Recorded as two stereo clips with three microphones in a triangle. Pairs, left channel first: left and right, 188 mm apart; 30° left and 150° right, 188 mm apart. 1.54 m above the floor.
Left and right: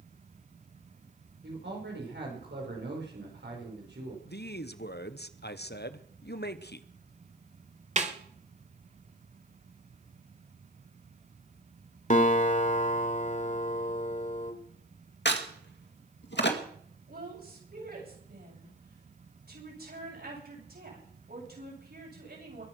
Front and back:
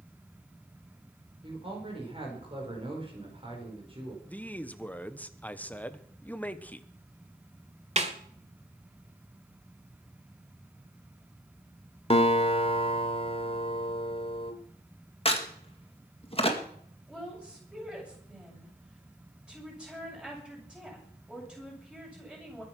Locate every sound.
1.4 s a man speaking: 90° right, 5 m
4.2 s a man speaking: 110° left, 1.0 m
8.0 s a snare drum: 115° right, 1.7 m
12.1 s a guitar: 70° left, 1.6 m
15.2 s a crack: 85° left, 2 m
17.1 s a woman speaking: 65° right, 8.5 m